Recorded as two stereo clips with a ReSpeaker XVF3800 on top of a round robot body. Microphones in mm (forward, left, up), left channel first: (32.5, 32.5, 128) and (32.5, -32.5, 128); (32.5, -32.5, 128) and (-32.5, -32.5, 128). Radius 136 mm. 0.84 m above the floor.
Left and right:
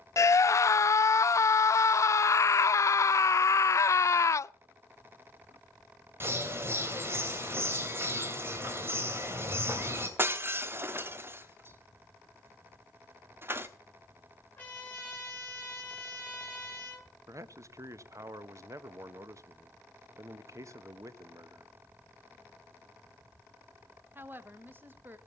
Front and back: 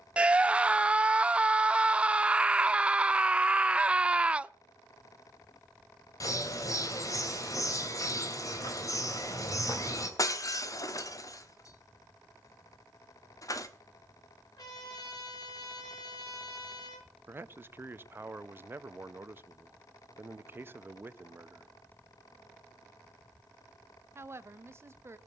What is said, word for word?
Perhaps his curious power was never more noticeable than in the case of the Whiffen murder. However, Missus Birch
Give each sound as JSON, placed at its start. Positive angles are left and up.
{"t": 0.2, "sound": "a scream", "azimuth_deg": 110, "distance_m": 0.5}
{"t": 6.2, "sound": "a bird", "azimuth_deg": -35, "distance_m": 3.0}
{"t": 10.2, "sound": "breaking glass", "azimuth_deg": -35, "distance_m": 1.5}
{"t": 14.6, "sound": "a trumpet", "azimuth_deg": 25, "distance_m": 8.5}
{"t": 17.3, "sound": "a man speaking", "azimuth_deg": -125, "distance_m": 0.9}
{"t": 24.1, "sound": "a woman speaking", "azimuth_deg": -140, "distance_m": 1.4}